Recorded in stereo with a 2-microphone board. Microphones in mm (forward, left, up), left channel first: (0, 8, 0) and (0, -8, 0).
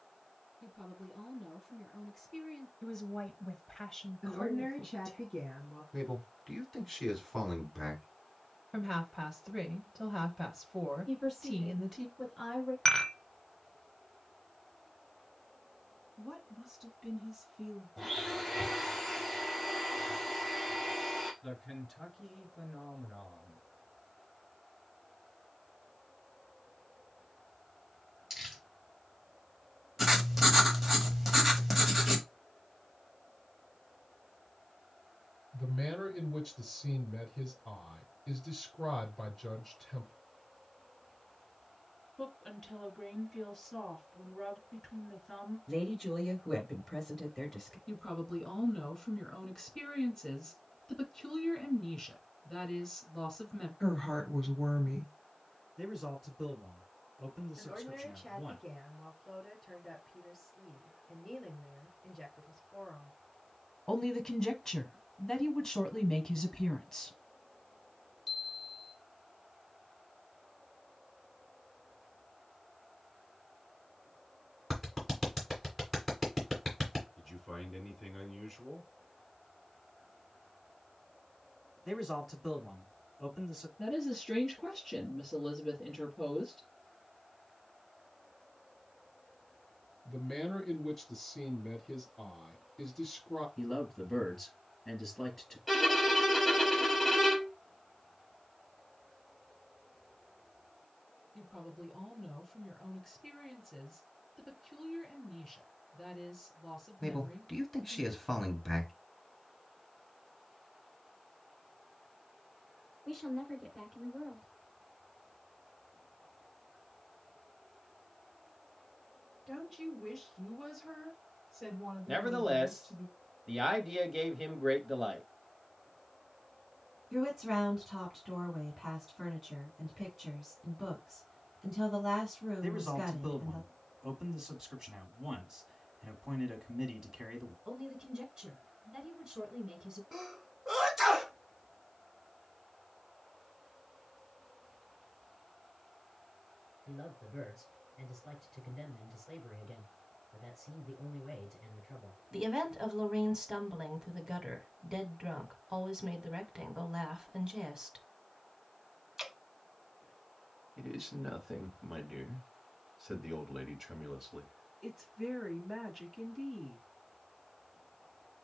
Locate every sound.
0.6 s a woman speaking: 15° left (ahead or behind), 4 m
2.8 s a woman speaking: 25° left (ahead or behind), 1.1 m
4.2 s a woman speaking: 25° left (ahead or behind), 2.5 m
5.9 s a man speaking: 5° right (ahead or behind), 2.5 m
8.7 s a woman speaking: 10° right (ahead or behind), 1.0 m
11.1 s a woman speaking: 15° left (ahead or behind), 3 m
12.8 s dishes clattering: 25° left (ahead or behind), 0.9 m
16.2 s a woman speaking: 20° right (ahead or behind), 2 m
18.0 s a blender: 5° left (ahead or behind), 4.5 m
21.4 s a man speaking: 5° right (ahead or behind), 3 m
28.3 s crumpling: 10° right (ahead or behind), 2.5 m
30.0 s writing: 15° right (ahead or behind), 1.1 m
35.5 s a man speaking: centre (ahead or behind), 4.5 m
42.2 s a woman speaking: 15° left (ahead or behind), 2.5 m
45.7 s a woman speaking: 5° left (ahead or behind), 3.5 m
47.9 s a woman speaking: 15° left (ahead or behind), 2 m
53.8 s a woman speaking: 10° left (ahead or behind), 3.5 m
55.8 s a man speaking: 5° left (ahead or behind), 2.5 m
57.6 s a woman speaking: 5° right (ahead or behind), 4 m
63.9 s a woman speaking: 35° left (ahead or behind), 1.3 m
68.3 s a chime: centre (ahead or behind), 2.5 m
74.7 s a clap: centre (ahead or behind), 2.5 m
77.2 s a man speaking: centre (ahead or behind), 2.5 m
81.8 s a man speaking: 5° right (ahead or behind), 2.0 m
83.8 s a woman speaking: 20° left (ahead or behind), 4.5 m
90.0 s a man speaking: 15° left (ahead or behind), 3.5 m
93.6 s a man speaking: 10° left (ahead or behind), 4 m
95.7 s a violin: centre (ahead or behind), 3.5 m
101.3 s a woman speaking: centre (ahead or behind), 4 m
107.0 s a man speaking: 15° left (ahead or behind), 1.5 m
113.0 s a woman speaking: 5° left (ahead or behind), 3 m
119.5 s a woman speaking: 10° left (ahead or behind), 3 m
122.1 s a man speaking: 25° right (ahead or behind), 1.0 m
127.1 s a woman speaking: 10° right (ahead or behind), 3 m
132.6 s a man speaking: 35° right (ahead or behind), 1.5 m
137.7 s a woman speaking: 40° right (ahead or behind), 1.8 m
140.1 s a sneeze: 25° right (ahead or behind), 1.7 m
146.9 s a man speaking: 10° left (ahead or behind), 4.5 m
152.3 s a woman speaking: 35° right (ahead or behind), 1.4 m
159.2 s dripping: 30° right (ahead or behind), 0.9 m
160.8 s a man speaking: 20° right (ahead or behind), 1.1 m
164.8 s a woman speaking: 10° right (ahead or behind), 1.5 m